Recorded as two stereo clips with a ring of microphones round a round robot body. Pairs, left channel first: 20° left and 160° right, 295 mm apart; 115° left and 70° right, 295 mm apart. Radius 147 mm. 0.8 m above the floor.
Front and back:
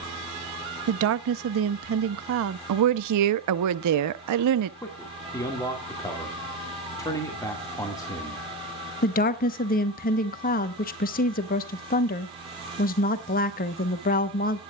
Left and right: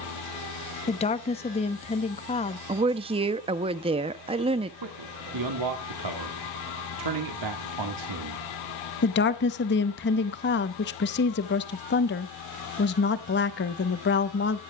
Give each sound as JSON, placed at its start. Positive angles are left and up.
{"t": 0.9, "sound": "a woman speaking", "azimuth_deg": 175, "distance_m": 0.7}
{"t": 2.7, "sound": "a woman speaking", "azimuth_deg": -135, "distance_m": 0.6}
{"t": 4.8, "sound": "a man speaking", "azimuth_deg": -55, "distance_m": 1.8}
{"t": 9.0, "sound": "a woman speaking", "azimuth_deg": 75, "distance_m": 0.8}